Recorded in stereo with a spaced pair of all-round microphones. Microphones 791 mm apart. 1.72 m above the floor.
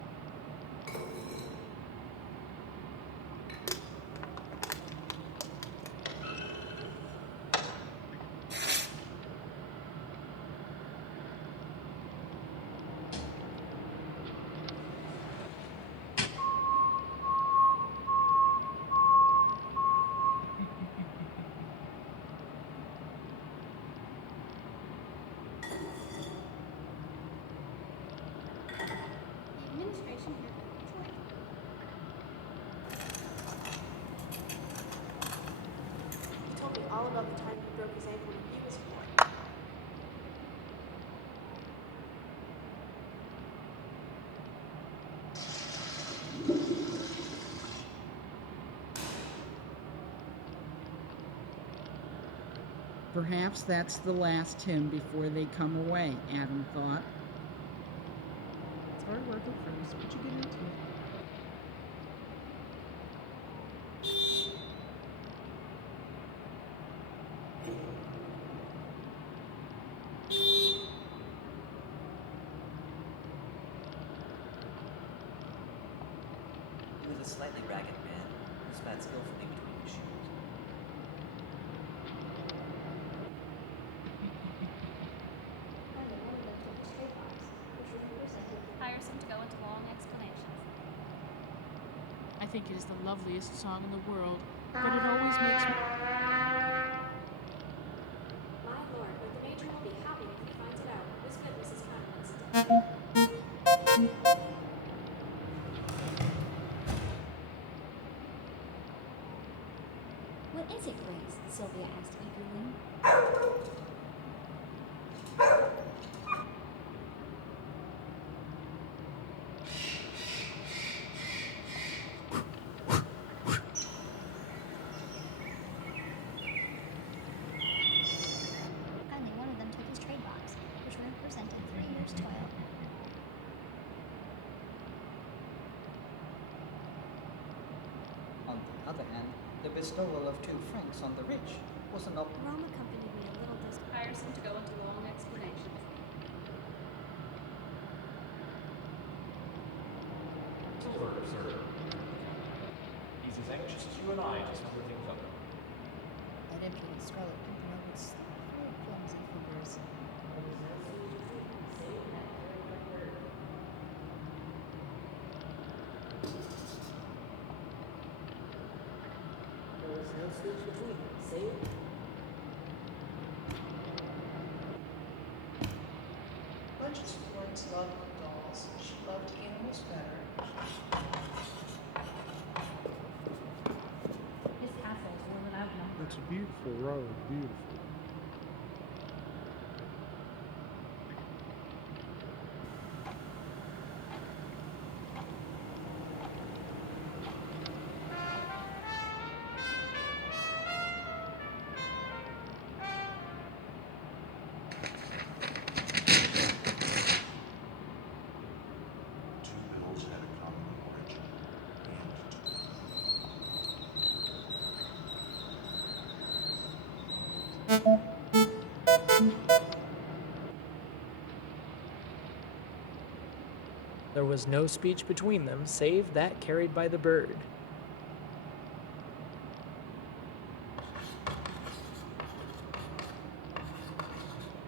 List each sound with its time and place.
0.9 s dishes clattering: 65° right (ahead or behind), 5.5 m
3.7 s crumpling: 5° left (ahead or behind), 1.3 m
6.0 s a clunk: 45° left (ahead or behind), 2.5 m
8.5 s tearing paper: 15° right (ahead or behind), 1.4 m
13.1 s a rattle: 30° left (ahead or behind), 1.6 m
16.4 s a siren: 45° right (ahead or behind), 9 m; by 20.3 s 50° right (ahead or behind), 6 m
20.4 s laughter: 55° left (ahead or behind), 1.4 m
25.6 s dishes clattering: 65° left (ahead or behind), 7 m
29.6 s a woman speaking: 15° left (ahead or behind), 5.5 m
32.8 s cutlery clinking: 40° left (ahead or behind), 3 m
36.5 s a woman speaking: 60° right (ahead or behind), 4 m
39.2 s a clap: 5° right (ahead or behind), 0.6 m
45.4 s a toilet flushing: 5° left (ahead or behind), 4.5 m
49.0 s a pop: 60° right (ahead or behind), 5.5 m
53.1 s a woman speaking: 15° right (ahead or behind), 0.5 m
58.9 s a woman speaking: 20° left (ahead or behind), 0.6 m
64.0 s a car horn: 45° left (ahead or behind), 2 m
67.6 s cutlery clinking: 10° right (ahead or behind), 7 m
70.3 s a car horn: 45° left (ahead or behind), 2 m
77.0 s a man speaking: 40° left (ahead or behind), 3.5 m
84.1 s laughter: 70° right (ahead or behind), 1.8 m
85.9 s a woman speaking: 75° left (ahead or behind), 3.5 m
88.8 s a woman speaking: 30° right (ahead or behind), 2 m
92.4 s a woman speaking: 30° left (ahead or behind), 0.5 m
94.7 s a trumpet: 5° right (ahead or behind), 5 m
98.6 s a woman speaking: 80° right, 6 m
102.5 s an alarm: 30° left (ahead or behind), 1.0 m
105.5 s a cupboard door: 40° right (ahead or behind), 6.5 m
110.5 s a woman speaking: 5° left (ahead or behind), 4 m
113.0 s a dog barking: 20° left (ahead or behind), 1.2 m
119.6 s a bird: 65° right (ahead or behind), 3 m
122.3 s a whoosh: 70° left (ahead or behind), 0.9 m
123.8 s a bird: 75° right (ahead or behind), 1.4 m
129.1 s a woman speaking: 30° right (ahead or behind), 1.9 m
131.6 s laughter: 40° right (ahead or behind), 6.5 m
138.5 s a man speaking: 40° left (ahead or behind), 2.5 m
142.4 s a woman speaking: 25° right (ahead or behind), 0.7 m
143.9 s a woman speaking: 10° right (ahead or behind), 4.5 m
150.8 s a man speaking: 45° left (ahead or behind), 9.5 m
156.5 s a woman speaking: 40° left (ahead or behind), 1.7 m
160.3 s a man speaking: 85° right, 9 m
166.2 s writing: 75° left (ahead or behind), 5 m
169.8 s a man speaking: 80° left, 4.5 m
171.6 s a thud: 35° right (ahead or behind), 1.5 m
176.8 s a woman speaking: 50° left (ahead or behind), 9.5 m
180.4 s writing: 65° left (ahead or behind), 3.5 m
182.8 s running footsteps: 50° right (ahead or behind), 3 m; by 184.5 s 45° right (ahead or behind), 2.5 m
184.6 s a woman speaking: 35° left (ahead or behind), 2.5 m
186.0 s a man speaking: centre (ahead or behind), 0.5 m
192.6 s ticking: centre (ahead or behind), 1.4 m
198.1 s a trumpet: 35° left (ahead or behind), 4.5 m
204.7 s tearing paper: 10° right (ahead or behind), 1.1 m
209.4 s a man speaking: 35° right (ahead or behind), 5 m
212.5 s a squeak: 45° left (ahead or behind), 1.7 m
217.7 s an alarm: 40° right (ahead or behind), 0.9 m
224.2 s a man speaking: 70° left (ahead or behind), 0.7 m
230.8 s writing: 50° left (ahead or behind), 3 m